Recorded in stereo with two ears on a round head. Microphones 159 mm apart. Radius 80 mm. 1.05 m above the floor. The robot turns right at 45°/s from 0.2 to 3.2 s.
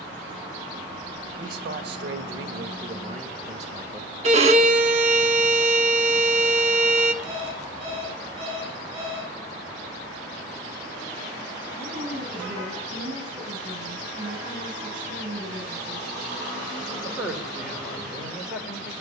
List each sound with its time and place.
1.4 s a man speaking: 125° right, 1.7 m; by 4.1 s 45° right, 1.7 m
4.2 s a violin: 40° right (ahead or behind), 1.1 m
7.2 s an alarm clock: 80° right, 10 m
11.7 s a woman speaking: 50° right (ahead or behind), 10 m
17.0 s a man speaking: 5° right (ahead or behind), 3 m